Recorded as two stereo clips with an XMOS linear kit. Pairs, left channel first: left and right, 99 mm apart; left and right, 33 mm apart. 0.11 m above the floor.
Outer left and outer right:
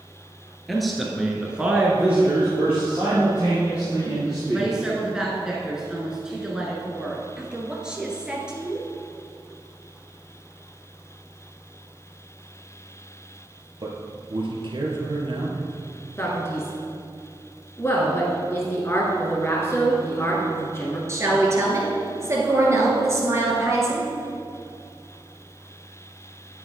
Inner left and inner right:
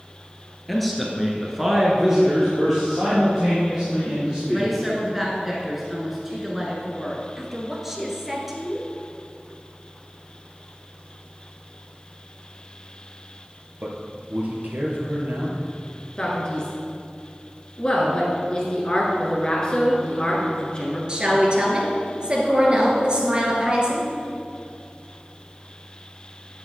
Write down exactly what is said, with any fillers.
Instantly, the five visitors burst simultaneously into speech. Ready circled the back of Victor's and was too delighted for words. After what she has said to you? But would he care for her now? Socrates. Well, but is the art of the rhapsode the art of the degenerate? Shall we tell him? Said Coronel with a smile at Hyacinth.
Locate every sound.
0.7 s a man speaking: centre (ahead or behind), 1.8 m; by 4.7 s 15° right (ahead or behind), 5 m
4.5 s a woman speaking: 5° right (ahead or behind), 1.2 m
7.4 s a woman speaking: 10° right (ahead or behind), 1.4 m
13.8 s a man speaking: 55° right (ahead or behind), 1.9 m
16.2 s a man speaking: 25° left (ahead or behind), 1.7 m
21.1 s a woman speaking: 30° right (ahead or behind), 1.9 m